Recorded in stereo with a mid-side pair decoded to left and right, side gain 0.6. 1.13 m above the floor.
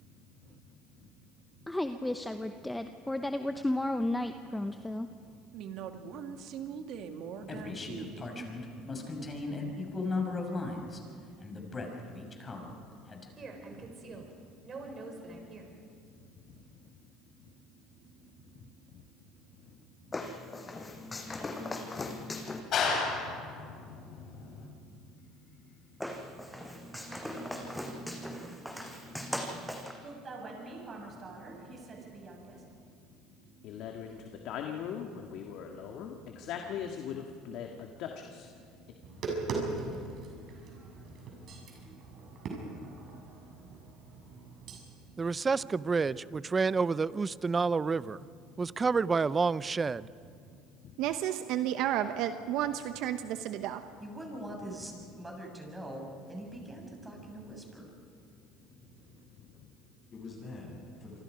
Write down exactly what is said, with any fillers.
I wish I were dead, or that it were tomorrow night, groaned Phil. Me not one single day more. Every sheet of parchment must contain an equal number of lines, and the breadth of each column had to... Here, I'm concealed. No one knows that I'm here. Wilt thou wed me, farmer's daughter? He said to the youngest. He led her into the dining room when we were alone, exactly as he would have led a duchess. The Reseska Bridge, which ran over the Ustanala River, was covered by a long shed. Nessus and the Arab at once returned to the citadel. He wouldn't want his mother to know, and he began to talk in a whisper. It was then, for the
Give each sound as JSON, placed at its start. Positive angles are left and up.
{"t": 1.7, "sound": "a woman speaking", "azimuth_deg": 5, "distance_m": 0.9}
{"t": 5.5, "sound": "a woman speaking", "azimuth_deg": -60, "distance_m": 2.5}
{"t": 7.5, "sound": "a man speaking", "azimuth_deg": 25, "distance_m": 6.0}
{"t": 13.4, "sound": "a woman speaking", "azimuth_deg": -35, "distance_m": 5.5}
{"t": 20.1, "sound": "footsteps", "azimuth_deg": 20, "distance_m": 3.5}
{"t": 22.7, "sound": "a clap", "azimuth_deg": 50, "distance_m": 5.5}
{"t": 26.0, "sound": "footsteps", "azimuth_deg": 0, "distance_m": 4.0}
{"t": 30.0, "sound": "a woman speaking", "azimuth_deg": -35, "distance_m": 7.5}
{"t": 33.6, "sound": "a man speaking", "azimuth_deg": 65, "distance_m": 1.9}
{"t": 39.0, "sound": "tapping", "azimuth_deg": -55, "distance_m": 6.5}
{"t": 45.2, "sound": "a man speaking", "azimuth_deg": -25, "distance_m": 0.6}
{"t": 51.0, "sound": "a woman speaking", "azimuth_deg": -70, "distance_m": 0.9}
{"t": 54.0, "sound": "a woman speaking", "azimuth_deg": -10, "distance_m": 7.0}
{"t": 60.1, "sound": "a man speaking", "azimuth_deg": 35, "distance_m": 8.0}